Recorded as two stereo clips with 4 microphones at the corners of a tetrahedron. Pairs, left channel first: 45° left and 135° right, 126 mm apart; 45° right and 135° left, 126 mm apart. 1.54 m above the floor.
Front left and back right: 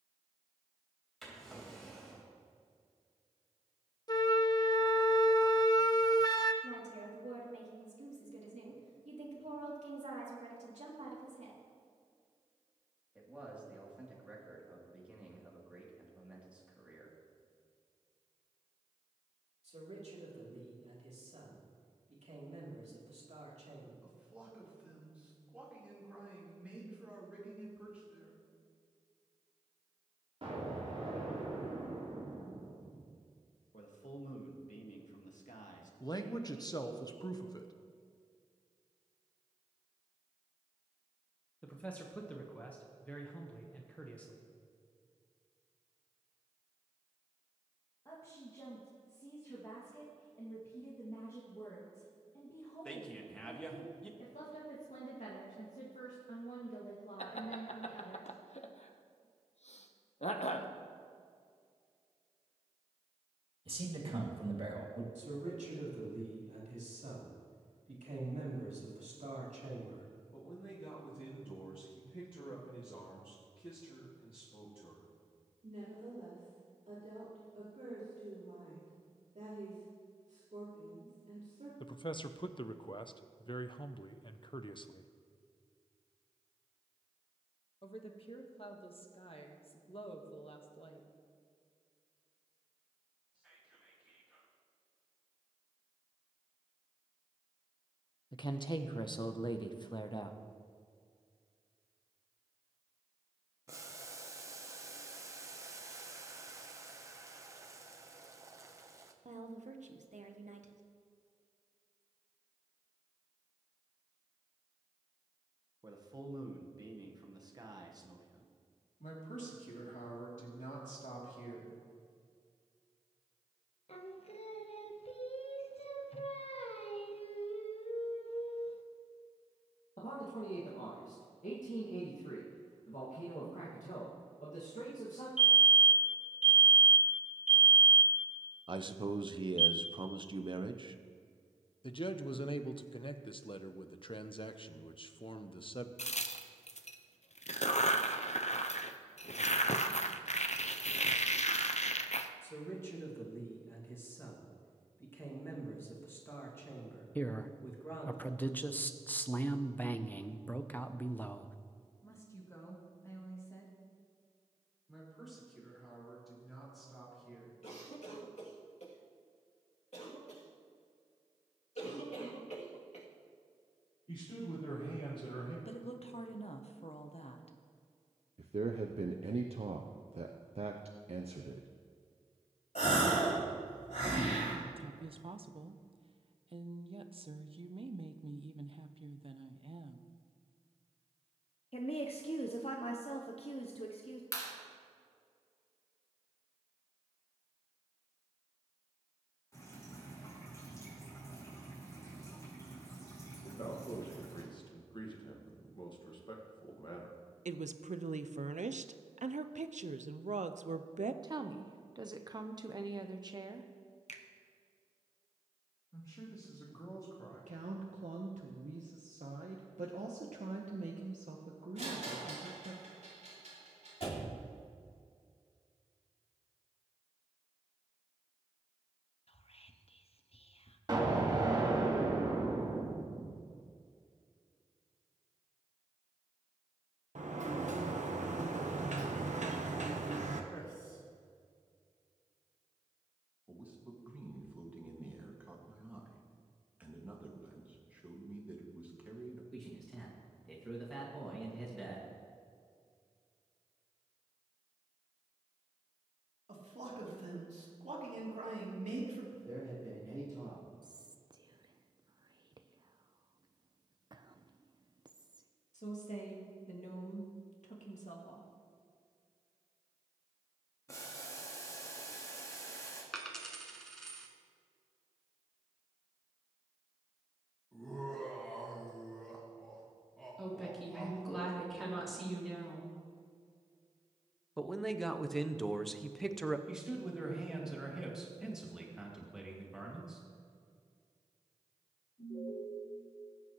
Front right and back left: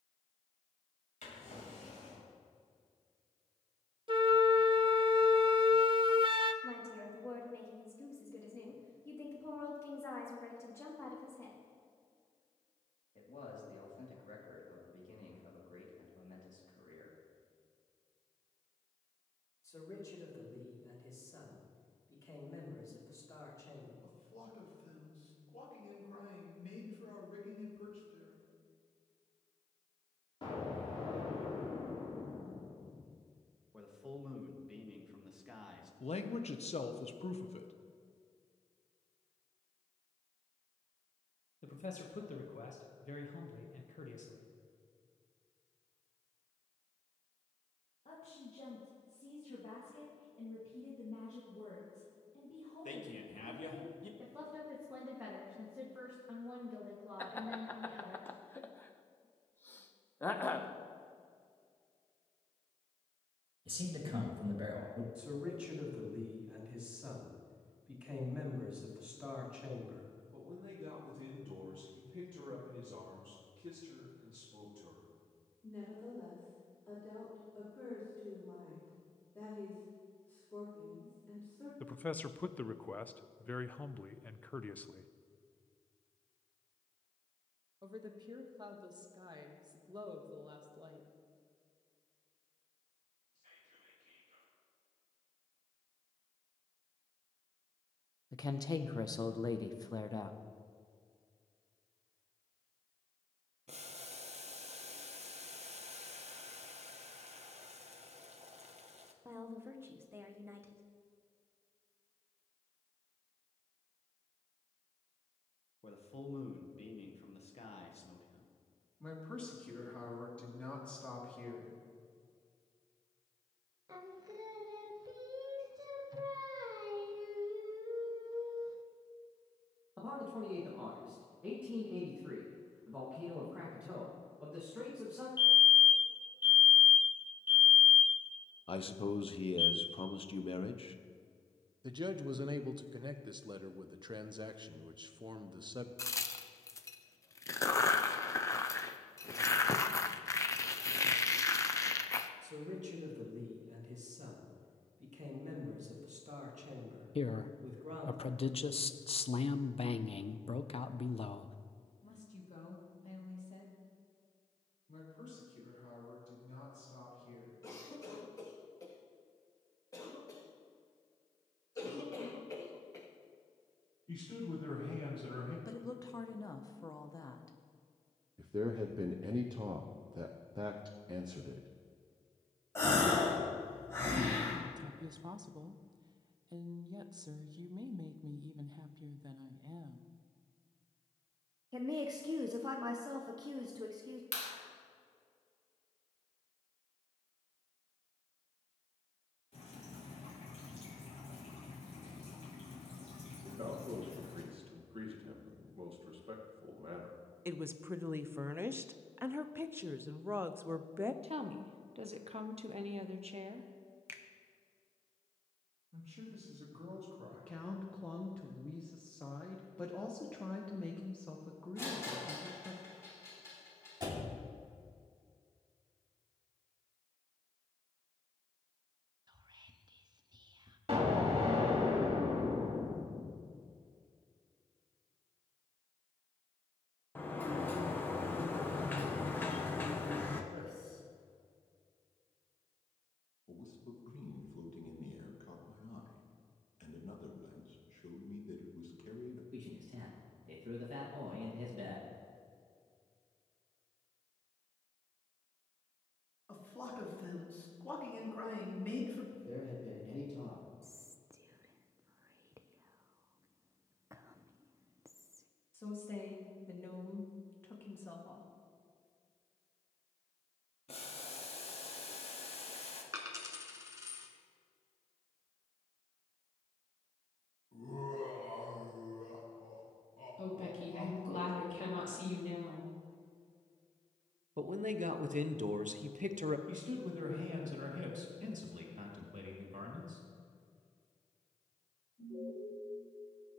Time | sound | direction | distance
1.2 | a drawer | 45° right | 4 m
4.1 | a flute | 95° left | 0.7 m
6.6 | a woman speaking | 115° right | 3 m
13.2 | a man speaking | 55° right | 3 m
19.6 | a man speaking | 110° right | 3 m
24.0 | a man speaking | 55° right | 3.5 m
30.4 | an explosion | 95° right | 4 m
33.7 | a man speaking | 50° left | 1.8 m
36.0 | a man speaking | 15° right | 0.8 m
41.6 | a man speaking | 35° right | 1.2 m
48.0 | a woman speaking | 20° right | 2 m
52.9 | a man speaking | 40° right | 1.7 m
54.2 | a woman speaking | 60° left | 2 m
57.2 | laughter | 30° left | 0.9 m
63.6 | a man speaking | straight behind | 2.5 m
65.2 | a man speaking | 140° right | 4 m
70.3 | a man speaking | 85° left | 2 m
75.6 | a woman speaking | 120° right | 4 m
81.8 | a man speaking | 30° left | 0.5 m
87.8 | a woman speaking | 80° left | 1.3 m
93.3 | whispering | 125° left | 1.8 m
98.3 | a woman speaking | 5° left | 0.7 m
103.7 | boiling | 160° left | 0.9 m
109.2 | a woman speaking | 155° right | 1.1 m
115.8 | a man speaking | 80° right | 1.3 m
119.0 | a man speaking | 35° left | 3 m
123.9 | singing | 75° left | 0.8 m
130.0 | a man speaking | 55° left | 1.9 m
135.4 | a fire alarm | 5° left | 4 m
138.7 | a man speaking | 85° right | 0.6 m
141.8 | a man speaking | 85° left | 0.6 m
146.0 | a crack | 20° left | 0.6 m
152.4 | a man speaking | 115° left | 2 m
157.2 | a man speaking | 25° right | 0.5 m
162.0 | a woman speaking | 25° right | 2.5 m
164.9 | a man speaking | 45° right | 4.5 m
167.6 | a cough | 20° left | 2.5 m
174.1 | a man speaking | 10° left | 5 m
175.7 | a woman speaking | 15° left | 0.8 m
178.4 | a man speaking | 170° right | 0.5 m
182.8 | a gasp | 25° left | 4 m
184.8 | a woman speaking | 170° right | 0.6 m
191.7 | a woman speaking | 75° left | 0.7 m
194.3 | a clap | 20° right | 1.8 m
199.5 | dripping | 20° right | 4.5 m
203.4 | a man speaking | 95° left | 1.7 m
207.4 | a woman speaking | 155° right | 0.5 m
211.2 | a woman speaking | 170° left | 0.8 m
214.1 | a finger snap | 65° left | 0.9 m
215.9 | a man speaking | 105° left | 1.8 m
217.3 | a woman speaking | 125° right | 1.0 m
221.8 | a rattle | 115° right | 5 m
224.0 | a door slam | 80° left | 2.5 m
229.3 | whispering | 80° left | 0.7 m
230.9 | an explosion | 170° left | 2.5 m
237.2 | a sliding door | 120° right | 1.1 m
240.5 | a man speaking | 95° left | 4 m
243.5 | a man speaking | 60° right | 1.9 m
249.5 | a man speaking | 130° left | 1.9 m
256.5 | a man speaking | 120° right | 3 m
259.3 | a man speaking | 75° right | 4 m
260.8 | whispering | 165° right | 0.5 m
265.7 | a woman speaking | 25° left | 2 m
270.9 | boiling | 15° right | 1.5 m
273.1 | a dropped coin | 120° left | 1.5 m
277.7 | laughter | 40° right | 2 m
280.4 | a woman speaking | 45° right | 3.5 m
284.6 | a man speaking | 130° left | 0.7 m
286.7 | a man speaking | 140° left | 2.5 m
292.2 | an alarm | 20° left | 4.5 m